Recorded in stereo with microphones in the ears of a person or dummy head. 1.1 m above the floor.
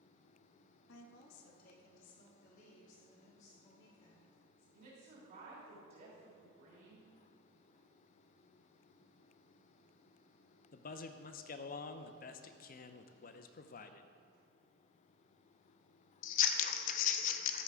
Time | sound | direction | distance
0.9 | a woman speaking | 65° left (ahead or behind) | 1.1 m
4.7 | a woman speaking | 55° right (ahead or behind) | 3.5 m
10.7 | a man speaking | 45° left (ahead or behind) | 0.6 m
16.2 | scissors | 50° left (ahead or behind) | 0.8 m